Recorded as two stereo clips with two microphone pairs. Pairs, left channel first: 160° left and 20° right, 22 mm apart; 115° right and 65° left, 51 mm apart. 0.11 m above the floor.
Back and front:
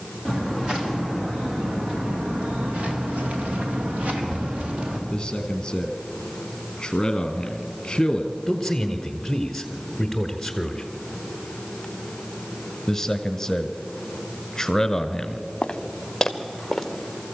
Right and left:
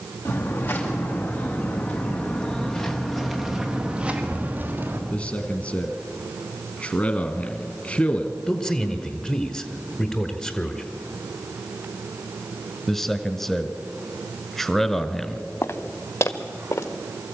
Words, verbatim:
The second said, "Tread on him. Kill him." "Don't say anything, please," retorted Scrooge. The second said, "Tread on him."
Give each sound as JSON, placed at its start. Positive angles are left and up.
{"t": 0.2, "sound": "footsteps", "azimuth_deg": -75, "distance_m": 6.5}
{"t": 5.1, "sound": "a man speaking", "azimuth_deg": -150, "distance_m": 1.5}
{"t": 8.5, "sound": "a man speaking", "azimuth_deg": -125, "distance_m": 1.3}
{"t": 12.9, "sound": "a man speaking", "azimuth_deg": 180, "distance_m": 1.1}
{"t": 15.6, "sound": "footsteps", "azimuth_deg": -145, "distance_m": 1.3}